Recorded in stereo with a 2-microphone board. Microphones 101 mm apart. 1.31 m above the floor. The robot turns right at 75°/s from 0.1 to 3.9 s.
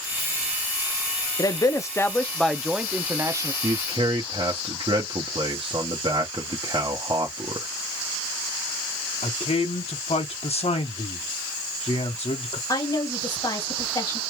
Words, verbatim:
It had been established by joint international... He's carried past a dreadful place on the back of the cow Hathor. I came to fight beside thee, she answered. I know you despise the profession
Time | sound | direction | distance
1.4 | a man speaking | 95° left | 0.5 m
3.6 | a man speaking | 45° right (ahead or behind) | 0.9 m
9.2 | a man speaking | 85° left | 0.9 m
12.7 | a woman speaking | 40° left (ahead or behind) | 1.6 m